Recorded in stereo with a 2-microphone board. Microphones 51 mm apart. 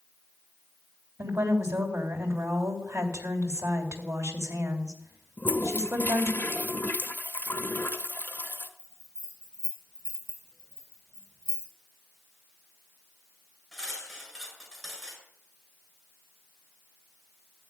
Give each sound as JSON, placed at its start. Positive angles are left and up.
{"t": 1.2, "sound": "a woman speaking", "side_deg": -75, "distance_m": 3.0}
{"t": 5.4, "sound": "a toilet flushing", "side_deg": 40, "distance_m": 1.2}
{"t": 8.8, "sound": "a bell", "side_deg": 15, "distance_m": 5.5}
{"t": 13.7, "sound": "cutlery clinking", "side_deg": 5, "distance_m": 7.0}